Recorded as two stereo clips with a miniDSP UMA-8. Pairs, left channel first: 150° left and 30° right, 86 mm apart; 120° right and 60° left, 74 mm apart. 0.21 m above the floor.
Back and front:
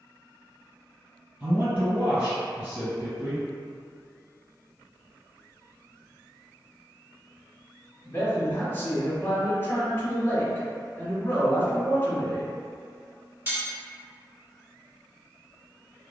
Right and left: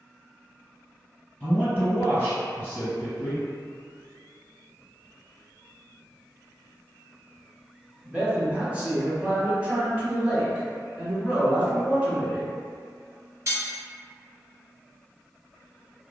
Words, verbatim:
"I want to wash," he said quickly. Beth and Patsy ate a bite of Tramp to the Lake and a roll after water lily.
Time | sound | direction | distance
1.4 | a man speaking | 90° right | 1.9 m
8.1 | a man speaking | 115° left | 1.1 m
13.5 | cutlery clinking | 30° left | 1.3 m